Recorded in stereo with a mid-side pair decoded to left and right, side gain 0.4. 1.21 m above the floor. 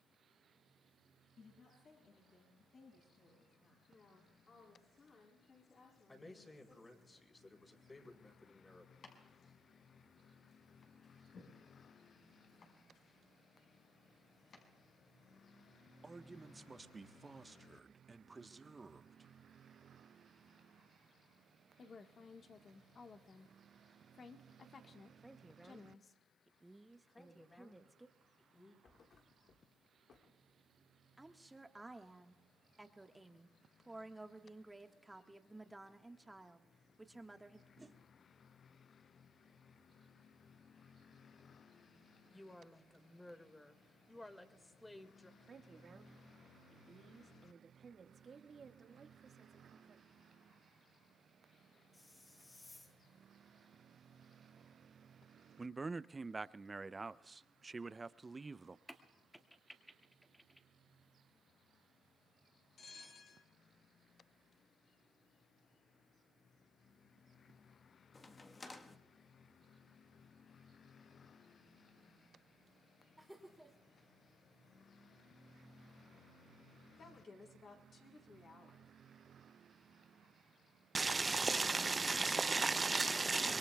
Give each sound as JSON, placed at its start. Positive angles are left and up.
{"t": 1.4, "sound": "a woman speaking", "azimuth_deg": 60, "distance_m": 6.5}
{"t": 3.9, "sound": "a woman speaking", "azimuth_deg": 50, "distance_m": 8.0}
{"t": 6.1, "sound": "a man speaking", "azimuth_deg": 30, "distance_m": 4.0}
{"t": 9.0, "sound": "chopping", "azimuth_deg": 65, "distance_m": 5.5}
{"t": 16.0, "sound": "a man speaking", "azimuth_deg": -25, "distance_m": 1.2}
{"t": 21.8, "sound": "a woman speaking", "azimuth_deg": 50, "distance_m": 1.4}
{"t": 25.1, "sound": "a woman speaking", "azimuth_deg": -10, "distance_m": 0.9}
{"t": 27.1, "sound": "a woman speaking", "azimuth_deg": 30, "distance_m": 4.0}
{"t": 28.8, "sound": "a thud", "azimuth_deg": 65, "distance_m": 1.7}
{"t": 31.2, "sound": "a woman speaking", "azimuth_deg": -10, "distance_m": 1.5}
{"t": 37.8, "sound": "a whoosh", "azimuth_deg": -20, "distance_m": 0.9}
{"t": 42.3, "sound": "a woman speaking", "azimuth_deg": 20, "distance_m": 1.9}
{"t": 45.4, "sound": "a woman speaking", "azimuth_deg": -45, "distance_m": 1.7}
{"t": 51.9, "sound": "a hiss", "azimuth_deg": 25, "distance_m": 5.0}
{"t": 55.6, "sound": "a man speaking", "azimuth_deg": -25, "distance_m": 0.5}
{"t": 58.9, "sound": "a crack", "azimuth_deg": 0, "distance_m": 1.9}
{"t": 62.8, "sound": "a bell", "azimuth_deg": 60, "distance_m": 1.9}
{"t": 68.1, "sound": "a crack", "azimuth_deg": 35, "distance_m": 1.4}
{"t": 73.2, "sound": "laughter", "azimuth_deg": 0, "distance_m": 2.5}
{"t": 77.0, "sound": "a woman speaking", "azimuth_deg": 55, "distance_m": 4.0}
{"t": 81.0, "sound": "boiling", "azimuth_deg": -25, "distance_m": 0.6}